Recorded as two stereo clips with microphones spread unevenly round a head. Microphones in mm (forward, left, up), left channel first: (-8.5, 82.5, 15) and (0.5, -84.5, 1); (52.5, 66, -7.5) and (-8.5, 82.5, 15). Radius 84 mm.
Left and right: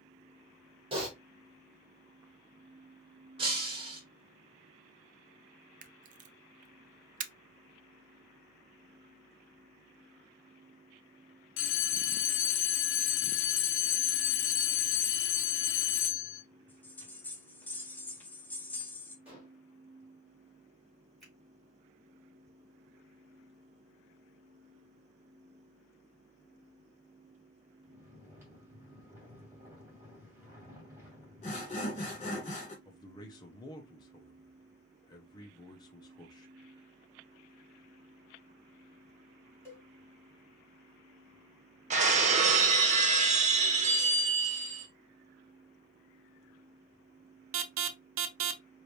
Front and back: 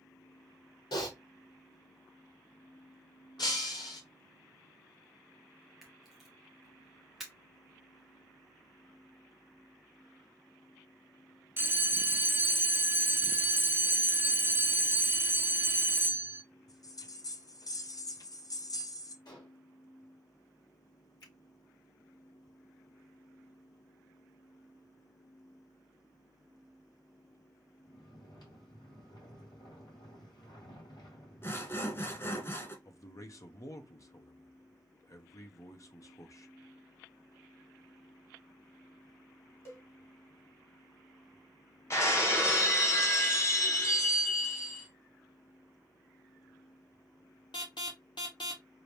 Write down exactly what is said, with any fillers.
Of mortals, however, every voice was hushed.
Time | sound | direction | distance
0.9 | typing on a keyboard | 25° right | 1.6 m
3.4 | breaking glass | 35° right | 1.8 m
5.8 | a camera shutter | 125° right | 0.5 m
11.6 | a bell | 105° left | 0.6 m
16.7 | a bell | 15° left | 0.9 m
19.2 | dishes clattering | 5° right | 3 m
21.2 | a finger snap | 5° left | 3 m
27.9 | snoring | 10° right | 2.5 m
31.4 | sawing | 40° left | 2 m
32.9 | a man speaking | 30° left | 0.9 m
39.6 | a cowbell | 30° left | 1.8 m
41.9 | breaking glass | 75° right | 0.8 m
47.5 | an alarm | 80° right | 0.7 m